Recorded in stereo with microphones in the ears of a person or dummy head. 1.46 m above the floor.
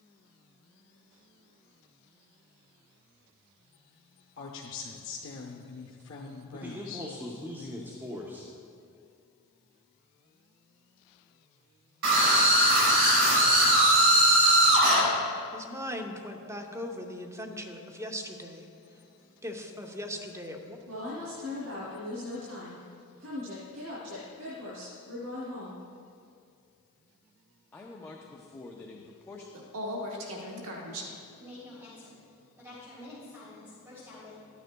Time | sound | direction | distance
4.4 | a woman speaking | 65° left (ahead or behind) | 0.8 m
6.5 | a man speaking | 15° right (ahead or behind) | 0.7 m
12.0 | a scream | 75° right (ahead or behind) | 3.5 m
15.5 | a woman speaking | 15° right (ahead or behind) | 0.8 m
20.9 | a woman speaking | 90° right | 3 m
27.7 | a man speaking | 10° left (ahead or behind) | 0.6 m
29.5 | a woman speaking | 80° right | 1.3 m
31.4 | a woman speaking | 10° right (ahead or behind) | 2.5 m